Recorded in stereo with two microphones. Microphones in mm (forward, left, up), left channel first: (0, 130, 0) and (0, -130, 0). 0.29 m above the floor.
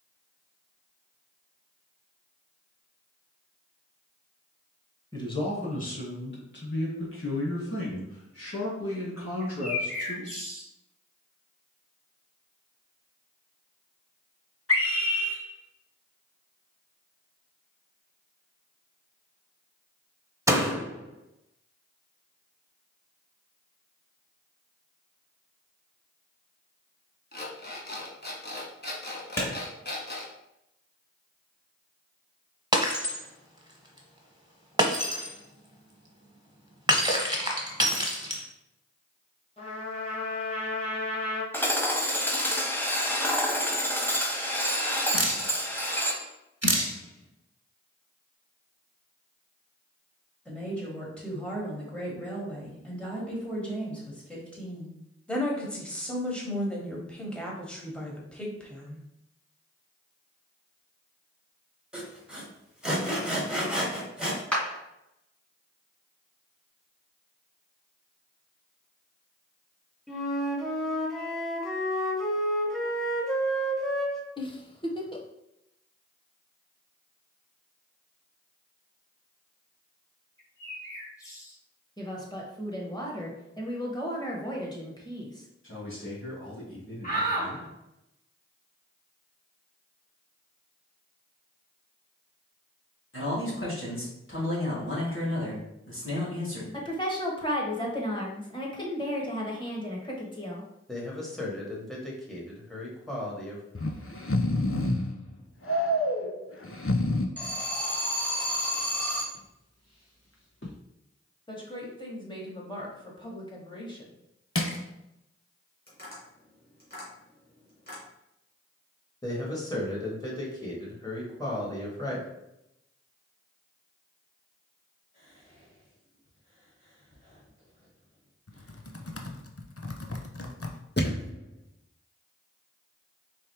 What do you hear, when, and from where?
5.1 s a man speaking: 15° left (ahead or behind), 1.0 m; by 10.3 s 65° left (ahead or behind), 3 m
9.4 s a bird: 30° left (ahead or behind), 1.7 m
14.7 s a scream: 60° left (ahead or behind), 2.5 m
20.5 s a door slam: 10° right (ahead or behind), 0.9 m
27.3 s an alarm clock: 40° left (ahead or behind), 1.1 m
29.4 s a clap: 10° left (ahead or behind), 1.8 m
32.7 s breaking glass: 15° right (ahead or behind), 1.0 m
39.6 s a trumpet: 25° left (ahead or behind), 1.6 m
41.5 s hammering: 10° left (ahead or behind), 0.8 m
45.1 s dripping: 70° right (ahead or behind), 0.9 m
50.5 s a woman speaking: 5° left (ahead or behind), 1.4 m
55.3 s a woman speaking: 5° left (ahead or behind), 1.1 m
61.9 s sawing: 5° right (ahead or behind), 1.3 m
64.5 s a clap: 5° left (ahead or behind), 1.9 m
70.1 s a flute: centre (ahead or behind), 1.0 m
74.4 s a giggle: 20° left (ahead or behind), 0.5 m
80.4 s a bird: 10° left (ahead or behind), 1.9 m
82.0 s a woman speaking: 15° left (ahead or behind), 1.1 m
85.6 s a man speaking: 50° left (ahead or behind), 2.5 m
87.0 s a shout: 35° left (ahead or behind), 2 m
93.1 s a man speaking: 50° left (ahead or behind), 2.5 m
96.7 s a woman speaking: 20° left (ahead or behind), 1.1 m
100.9 s a man speaking: centre (ahead or behind), 1.1 m
103.8 s snoring: 55° left (ahead or behind), 0.5 m
107.4 s an alarm: 5° left (ahead or behind), 0.8 m
109.3 s footsteps: 75° left (ahead or behind), 1.9 m; by 110.8 s 40° left (ahead or behind), 1.9 m
111.5 s a woman speaking: 20° left (ahead or behind), 1.2 m
114.5 s crushing: 55° left (ahead or behind), 0.7 m
115.9 s tapping: 35° left (ahead or behind), 2.5 m
119.2 s a man speaking: 15° left (ahead or behind), 1.2 m
125.1 s whispering: 35° left (ahead or behind), 1.8 m
128.5 s typing on a keyboard: 60° left (ahead or behind), 0.6 m
131.0 s a thud: 40° left (ahead or behind), 1.2 m